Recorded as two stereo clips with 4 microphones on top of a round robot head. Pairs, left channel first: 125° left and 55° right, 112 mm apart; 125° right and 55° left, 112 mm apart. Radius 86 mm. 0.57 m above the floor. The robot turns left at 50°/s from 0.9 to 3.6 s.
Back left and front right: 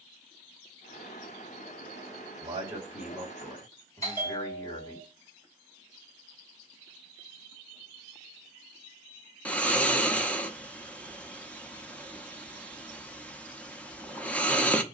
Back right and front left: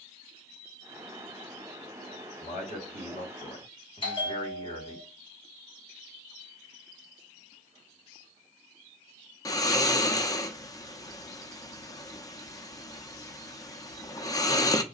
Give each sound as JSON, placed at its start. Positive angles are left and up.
{"t": 2.4, "sound": "a man speaking", "azimuth_deg": -105, "distance_m": 2.0}
{"t": 4.0, "sound": "a bell", "azimuth_deg": -165, "distance_m": 2.0}
{"t": 9.4, "sound": "snoring", "azimuth_deg": -160, "distance_m": 0.6}